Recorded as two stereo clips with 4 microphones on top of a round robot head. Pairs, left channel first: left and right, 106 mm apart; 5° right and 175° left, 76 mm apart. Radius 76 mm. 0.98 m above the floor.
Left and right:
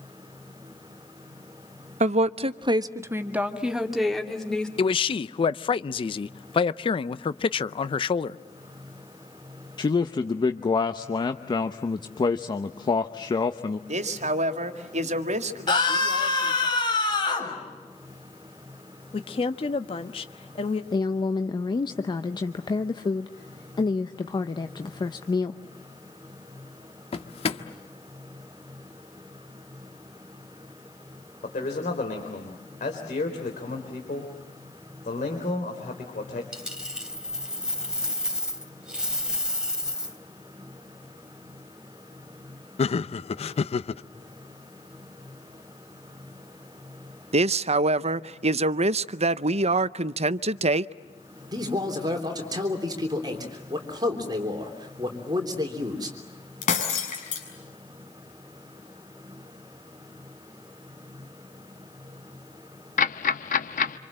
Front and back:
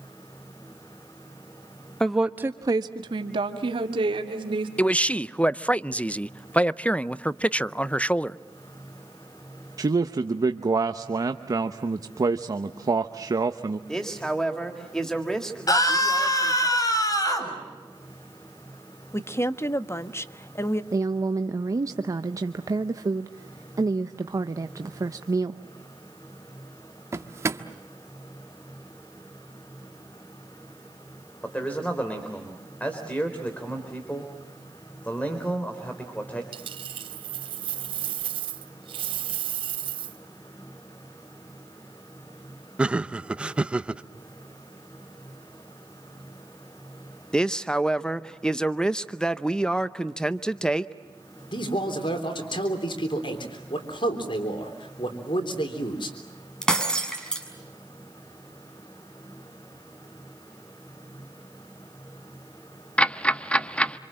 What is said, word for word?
Of what took place between Don Quixote and his niece. It was she who had frightened Zizi by appearing with her pitcher on her shoulder. She lifted the big glass lamp down from its place on the clock shelf and... This, however, is a risk that we all... We camped in a bunch, and we... The young woman arranged the cottage and prepared the food, and the youth departed after the first meal. But there is another Lincoln, as dear to the common people, the Lincoln of Happy Quartet. This, however, is a risk that we are content to take. These walls of earth ought to tell what these people ate, what clothes they wore, what woods they used.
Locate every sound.
2.0 s a woman speaking: 90° right, 1.1 m; by 4.7 s 175° left, 3 m
4.8 s a man speaking: 65° left, 0.7 m
9.8 s a man speaking: 135° left, 1.0 m
13.9 s a man speaking: 90° right, 2.0 m
15.7 s a scream: 35° left, 6.5 m
19.1 s a woman speaking: 50° left, 1.3 m
20.9 s a woman speaking: 135° left, 0.9 m
27.1 s a drawer: 120° left, 1.5 m
31.4 s a man speaking: 65° left, 3.5 m
36.5 s a dropped coin: 175° right, 3 m
42.8 s laughter: 100° left, 0.9 m
47.3 s a man speaking: 90° right, 0.6 m
51.5 s a man speaking: 30° right, 3.5 m
56.6 s breaking glass: 75° left, 6.5 m
63.0 s ticking: 70° left, 0.7 m